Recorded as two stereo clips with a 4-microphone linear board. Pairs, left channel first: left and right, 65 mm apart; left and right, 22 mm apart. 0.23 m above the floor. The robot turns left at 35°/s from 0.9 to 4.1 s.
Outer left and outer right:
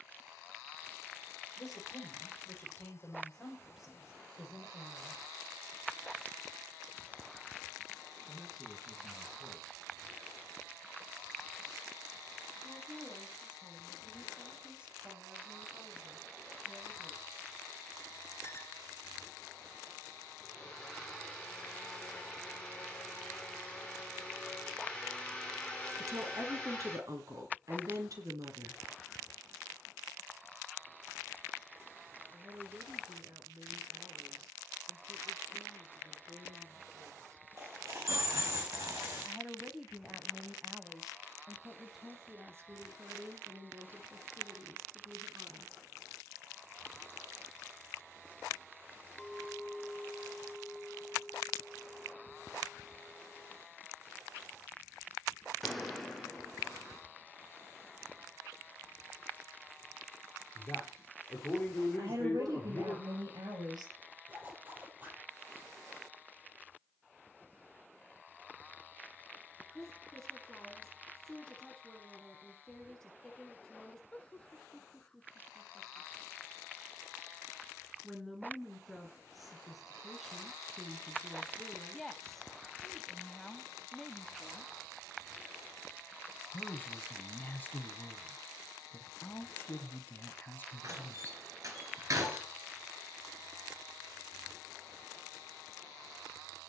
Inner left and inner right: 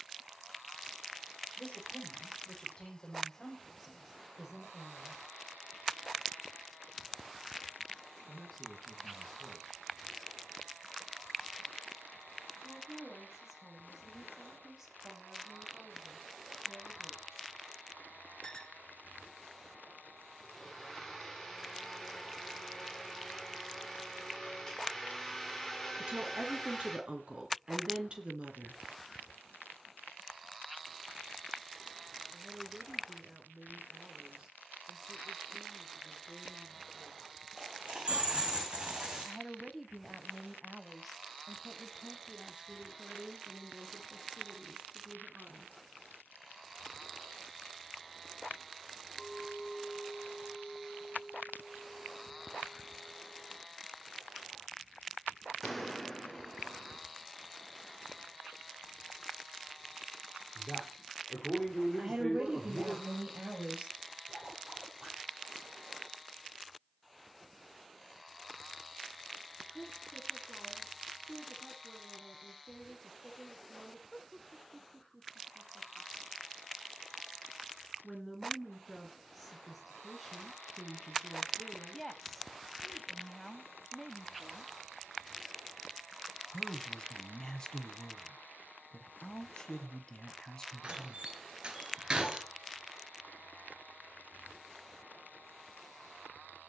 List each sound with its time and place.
1.6 s a woman speaking: 75° left, 8.5 m; by 5.2 s 15° right, 8.5 m
8.3 s a man speaking: 5° right (ahead or behind), 3.5 m
12.6 s a woman speaking: 15° right (ahead or behind), 8.5 m
18.4 s a clink: 40° left (ahead or behind), 0.8 m
20.4 s a blender: 15° left (ahead or behind), 9 m
26.0 s a woman speaking: 55° right (ahead or behind), 3 m
32.3 s a woman speaking: 50° right (ahead or behind), 3 m
37.6 s a dropped coin: 50° right (ahead or behind), 4.5 m
39.2 s a woman speaking: 5° right (ahead or behind), 1.5 m
42.3 s a woman speaking: 40° right (ahead or behind), 2 m
49.2 s a clink: centre (ahead or behind), 1.0 m
55.6 s a gunshot: 5° left (ahead or behind), 2.5 m
60.5 s a man speaking: 25° left (ahead or behind), 5 m
62.0 s a woman speaking: 70° right (ahead or behind), 4 m
64.3 s a zipper: 25° right (ahead or behind), 6 m
69.6 s a woman speaking: 5° left (ahead or behind), 6 m
74.1 s laughter: 15° left (ahead or behind), 2.0 m
78.0 s a woman speaking: centre (ahead or behind), 2 m
81.9 s a woman speaking: 5° left (ahead or behind), 1.0 m
86.5 s a man speaking: 30° left (ahead or behind), 1.7 m
90.8 s a door slam: 50° right (ahead or behind), 3 m